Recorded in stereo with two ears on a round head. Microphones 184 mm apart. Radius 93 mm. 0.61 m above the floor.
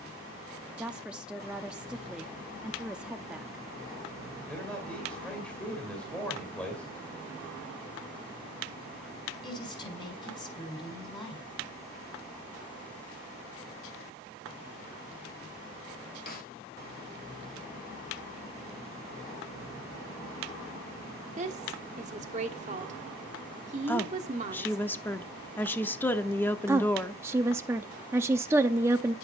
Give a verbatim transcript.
Jasper stirred rather stiffly and threw his head back. Better not to eat strange food in this foreign place. It is to make its food in the light. This is his great fault. He oh, was modest. She whispered as she stood in the open oh, door. She whispered as she stood in the open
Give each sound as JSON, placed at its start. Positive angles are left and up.
{"t": 0.8, "sound": "a woman speaking", "side_deg": -5, "distance_m": 0.6}
{"t": 4.5, "sound": "a man speaking", "side_deg": 5, "distance_m": 3.0}
{"t": 9.4, "sound": "a woman speaking", "side_deg": 25, "distance_m": 3.5}
{"t": 16.3, "sound": "a snare drum", "side_deg": 45, "distance_m": 3.0}
{"t": 21.4, "sound": "a woman speaking", "side_deg": -35, "distance_m": 1.5}
{"t": 23.9, "sound": "a woman speaking", "side_deg": 10, "distance_m": 0.8}
{"t": 26.7, "sound": "a woman speaking", "side_deg": -10, "distance_m": 0.5}